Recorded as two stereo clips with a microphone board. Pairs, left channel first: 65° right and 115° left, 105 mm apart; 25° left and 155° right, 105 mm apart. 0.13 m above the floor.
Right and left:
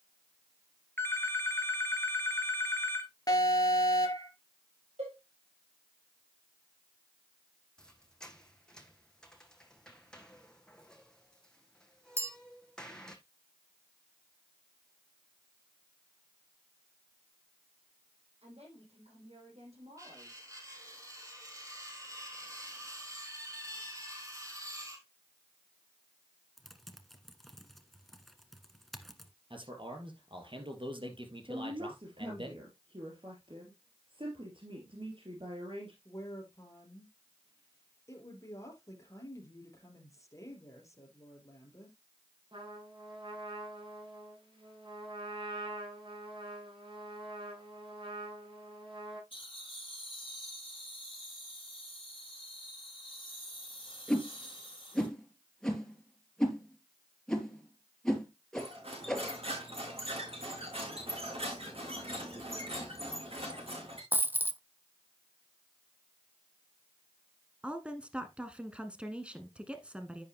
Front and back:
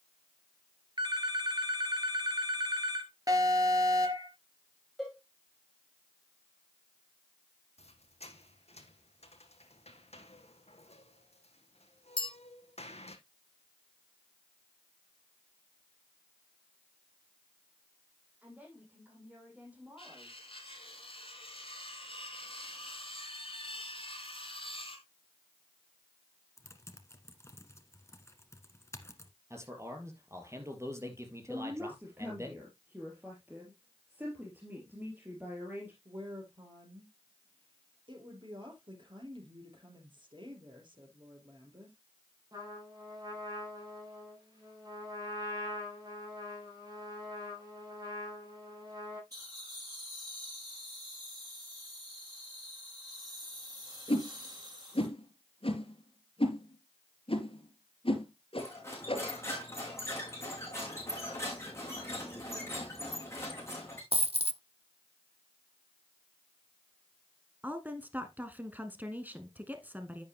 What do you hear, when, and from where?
1.0 s a phone ringing: 130° right, 1.6 m
3.3 s an alarm: 110° right, 2.5 m
5.0 s a cowbell: 115° left, 8 m
7.8 s a squeak: 15° left, 1.6 m
12.2 s a bell: 50° left, 1.8 m
18.4 s a woman speaking: 130° left, 6 m
20.0 s cutlery clinking: 55° left, 2.5 m
26.6 s typing on a keyboard: 20° left, 1.4 m
29.5 s a man speaking: 140° left, 2.5 m
31.5 s a woman speaking: 135° left, 3 m
36.0 s a woman speaking: 125° right, 3.5 m
42.5 s a trumpet: 150° left, 6.5 m
49.3 s laughter: 105° right, 4 m
54.1 s a whoosh: 15° left, 2 m
58.6 s cutlery clinking: 90° left, 5.5 m
64.1 s a dropped coin: 175° right, 0.6 m
67.6 s a woman speaking: 170° left, 1.0 m